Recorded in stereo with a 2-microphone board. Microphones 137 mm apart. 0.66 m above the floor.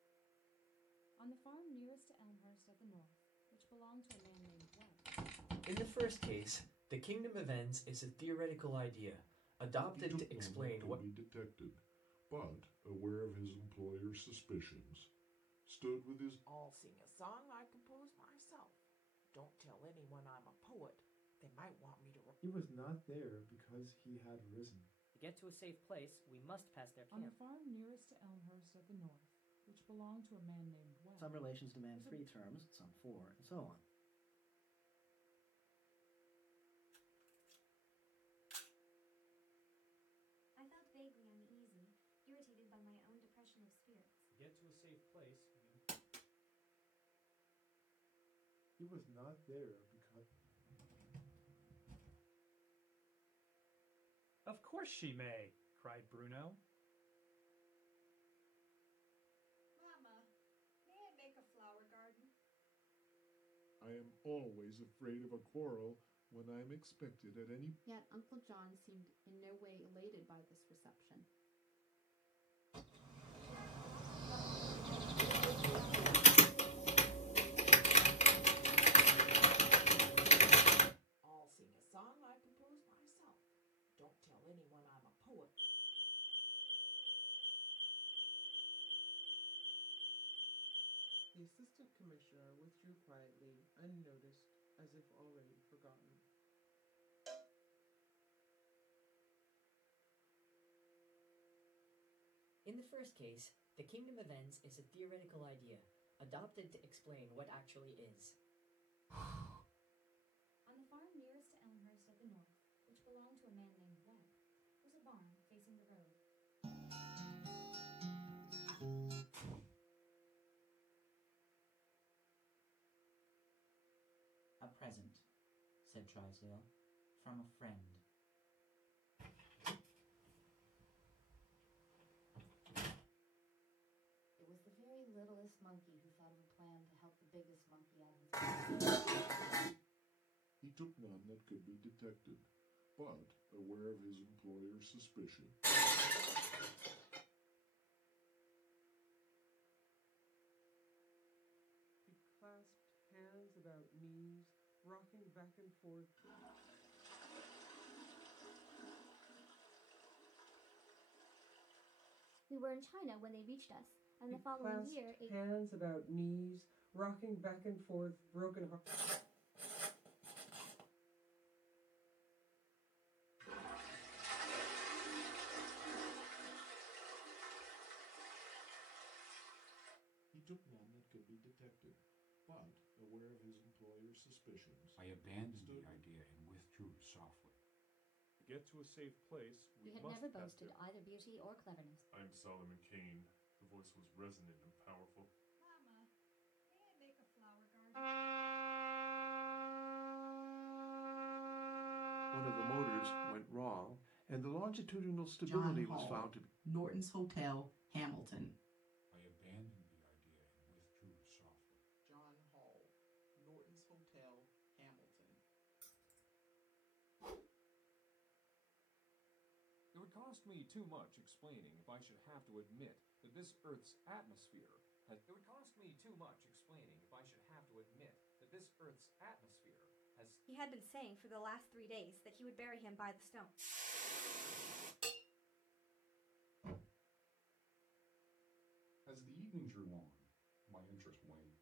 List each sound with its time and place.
1.2 s a woman speaking: 40° left (ahead or behind), 0.7 m
4.1 s a rattle: 5° right (ahead or behind), 1.5 m
5.7 s a man speaking: 30° right (ahead or behind), 1.7 m
9.9 s a man speaking: 15° right (ahead or behind), 1.3 m
16.5 s a woman speaking: 10° left (ahead or behind), 0.7 m
22.4 s a man speaking: 15° left (ahead or behind), 1.0 m
25.1 s a man speaking: 15° left (ahead or behind), 0.6 m
27.1 s a woman speaking: 35° right (ahead or behind), 0.6 m
31.2 s a man speaking: 10° left (ahead or behind), 0.7 m
36.9 s a camera shutter: 55° right (ahead or behind), 3.5 m
40.6 s a woman speaking: 60° right (ahead or behind), 3.5 m
44.3 s a man speaking: 35° right (ahead or behind), 3 m
45.9 s crumpling: 50° right (ahead or behind), 2.5 m
48.8 s a man speaking: 20° right (ahead or behind), 0.9 m
50.3 s a cupboard door: 85° right, 1.8 m
54.5 s a man speaking: 15° right (ahead or behind), 0.6 m
59.8 s a woman speaking: 60° right (ahead or behind), 3.5 m
63.8 s a man speaking: 5° left (ahead or behind), 0.7 m
67.9 s a woman speaking: 25° right (ahead or behind), 0.9 m
72.7 s a bird: 40° right (ahead or behind), 1.7 m
75.2 s typing on a keyboard: 55° left (ahead or behind), 0.6 m
81.2 s a woman speaking: 55° right (ahead or behind), 2.5 m
85.6 s a fire alarm: 20° left (ahead or behind), 1.6 m
91.3 s a woman speaking: 25° right (ahead or behind), 0.9 m
97.3 s a cowbell: centre (ahead or behind), 0.8 m
102.7 s a man speaking: 45° right (ahead or behind), 1.3 m
109.1 s breathing: 15° right (ahead or behind), 1.2 m
110.7 s a woman speaking: 55° right (ahead or behind), 2.5 m
116.6 s a guitar: 45° right (ahead or behind), 0.6 m
119.3 s a gunshot: 55° right (ahead or behind), 2.5 m
124.6 s a man speaking: 35° left (ahead or behind), 1.4 m
129.2 s a door slam: 65° right (ahead or behind), 2.5 m
134.4 s a woman speaking: 60° right (ahead or behind), 2.5 m
138.3 s dishes clattering: 20° left (ahead or behind), 0.6 m
140.6 s a man speaking: 30° right (ahead or behind), 0.9 m
145.6 s breaking glass: 15° left (ahead or behind), 0.6 m
152.1 s a woman speaking: 5° left (ahead or behind), 0.8 m
156.2 s a toilet flushing: 30° left (ahead or behind), 1.0 m
162.5 s a woman speaking: 20° right (ahead or behind), 0.6 m
164.3 s a woman speaking: 50° right (ahead or behind), 3.5 m
168.9 s writing: 10° right (ahead or behind), 1.0 m
173.4 s a toilet flushing: 50° right (ahead or behind), 3.5 m
180.3 s a man speaking: 70° right (ahead or behind), 1.5 m
185.0 s a man speaking: 5° right (ahead or behind), 1.1 m
188.4 s a man speaking: 10° right (ahead or behind), 0.6 m
189.8 s a woman speaking: 30° left (ahead or behind), 0.8 m
192.1 s a man speaking: 55° right (ahead or behind), 2 m
195.6 s a woman speaking: 45° right (ahead or behind), 4 m
197.9 s a trumpet: 50° right (ahead or behind), 3.5 m
202.3 s a man speaking: 10° left (ahead or behind), 0.8 m
205.5 s a woman speaking: 40° right (ahead or behind), 3 m
209.1 s a man speaking: 55° right (ahead or behind), 2.5 m
212.1 s a woman speaking: 45° right (ahead or behind), 1.5 m
215.8 s keys jangling: 30° right (ahead or behind), 1.9 m
217.2 s a whoosh: 45° right (ahead or behind), 4 m
219.9 s a man speaking: 35° right (ahead or behind), 0.7 m
225.3 s a man speaking: 20° right (ahead or behind), 1.2 m
230.5 s a woman speaking: 5° left (ahead or behind), 0.9 m
233.6 s frying: 70° right (ahead or behind), 0.8 m
235.0 s a bell: 40° right (ahead or behind), 1.4 m
236.6 s knocking: 50° right (ahead or behind), 3 m
239.1 s a man speaking: 55° right (ahead or behind), 2.5 m